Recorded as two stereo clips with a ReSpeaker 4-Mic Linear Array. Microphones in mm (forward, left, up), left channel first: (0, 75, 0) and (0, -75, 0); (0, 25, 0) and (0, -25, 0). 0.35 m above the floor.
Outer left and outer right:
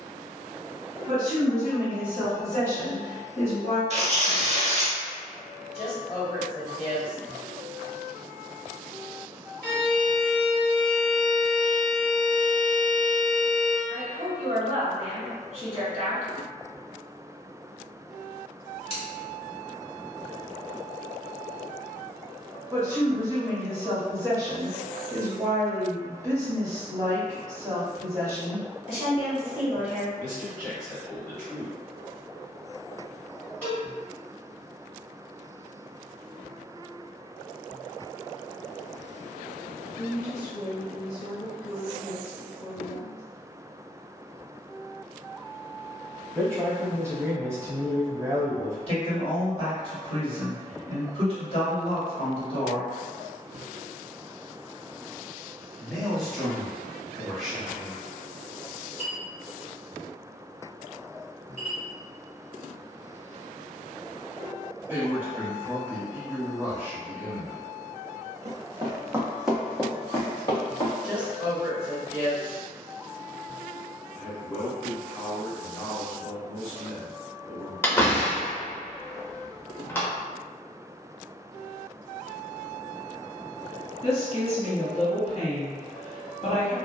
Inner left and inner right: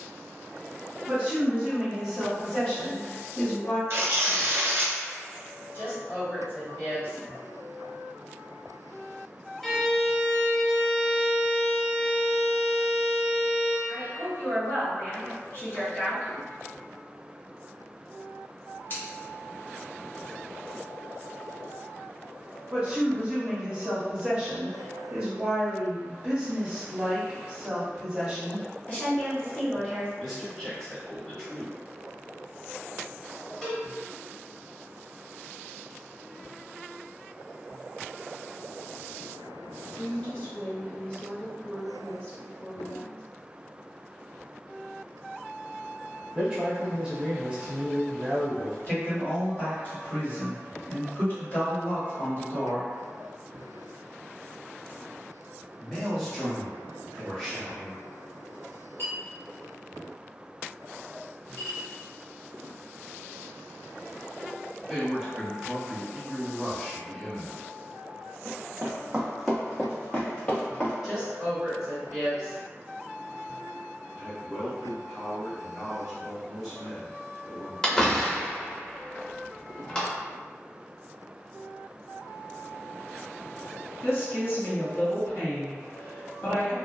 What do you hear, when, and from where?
1.1 s a woman speaking: 35° right (ahead or behind), 1.7 m; by 3.8 s 45° left (ahead or behind), 1.5 m
3.9 s tearing paper: 50° right (ahead or behind), 0.6 m
5.7 s a woman speaking: 30° left (ahead or behind), 1.8 m
9.6 s a violin: 10° left (ahead or behind), 0.7 m
13.9 s a woman speaking: 50° left (ahead or behind), 1.8 m
18.9 s scissors: 40° left (ahead or behind), 1.1 m
22.7 s a woman speaking: 25° right (ahead or behind), 1.2 m
28.9 s a woman speaking: 40° left (ahead or behind), 1.5 m
30.2 s a man speaking: 15° left (ahead or behind), 1.4 m
33.6 s a cowbell: 10° left (ahead or behind), 1.7 m
40.0 s a woman speaking: 25° left (ahead or behind), 1.2 m
46.4 s a man speaking: 20° right (ahead or behind), 1.0 m
48.9 s a man speaking: 40° left (ahead or behind), 1.6 m
55.8 s a man speaking: centre (ahead or behind), 1.1 m
59.0 s a clink: 45° left (ahead or behind), 1.7 m
64.9 s a man speaking: 15° right (ahead or behind), 1.1 m
68.5 s running footsteps: 50° right (ahead or behind), 0.9 m; by 70.9 s 30° left (ahead or behind), 1.6 m
71.0 s a woman speaking: 10° right (ahead or behind), 1.4 m
74.1 s a man speaking: 5° left (ahead or behind), 0.9 m
77.8 s a door slam: 15° left (ahead or behind), 0.6 m
84.0 s a woman speaking: 45° left (ahead or behind), 1.8 m